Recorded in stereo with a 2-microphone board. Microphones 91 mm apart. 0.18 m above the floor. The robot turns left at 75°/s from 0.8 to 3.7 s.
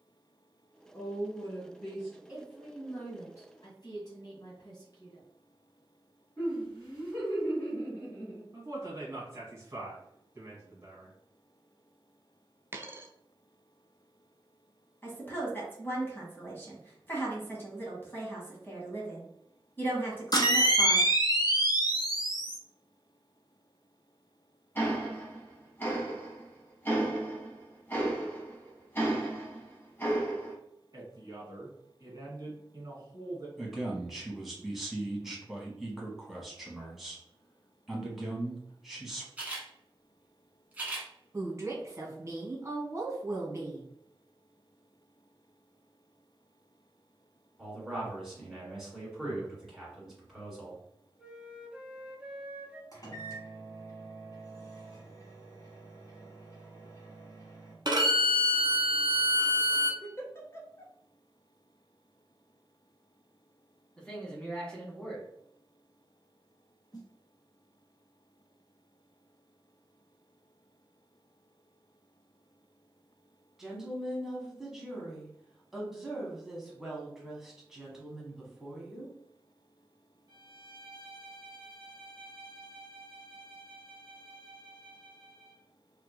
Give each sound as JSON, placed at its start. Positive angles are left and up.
{"t": 0.9, "sound": "a woman speaking", "side_deg": 25, "distance_m": 1.1}
{"t": 2.3, "sound": "a woman speaking", "azimuth_deg": -160, "distance_m": 1.7}
{"t": 6.4, "sound": "laughter", "side_deg": 20, "distance_m": 1.2}
{"t": 8.5, "sound": "a man speaking", "side_deg": -30, "distance_m": 1.4}
{"t": 12.7, "sound": "a dropped coin", "side_deg": -25, "distance_m": 0.5}
{"t": 15.0, "sound": "a woman speaking", "side_deg": 25, "distance_m": 1.3}
{"t": 20.3, "sound": "a camera shutter", "side_deg": 45, "distance_m": 0.7}
{"t": 24.8, "sound": "ticking", "side_deg": 25, "distance_m": 1.0}
{"t": 30.9, "sound": "a man speaking", "side_deg": -40, "distance_m": 1.4}
{"t": 33.6, "sound": "a man speaking", "side_deg": -5, "distance_m": 1.0}
{"t": 39.4, "sound": "a camera shutter", "side_deg": -15, "distance_m": 1.0}
{"t": 41.3, "sound": "a woman speaking", "side_deg": -35, "distance_m": 1.2}
{"t": 47.6, "sound": "a man speaking", "side_deg": -5, "distance_m": 1.9}
{"t": 51.2, "sound": "a flute", "side_deg": -10, "distance_m": 0.5}
{"t": 52.9, "sound": "a microwave", "side_deg": 40, "distance_m": 1.1}
{"t": 57.9, "sound": "a violin", "side_deg": -50, "distance_m": 0.8}
{"t": 60.0, "sound": "a giggle", "side_deg": 30, "distance_m": 0.7}
{"t": 64.0, "sound": "a man speaking", "side_deg": 10, "distance_m": 1.3}
{"t": 66.9, "sound": "a snare drum", "side_deg": 50, "distance_m": 1.0}
{"t": 73.6, "sound": "a woman speaking", "side_deg": -5, "distance_m": 1.0}
{"t": 80.3, "sound": "a violin", "side_deg": -50, "distance_m": 1.5}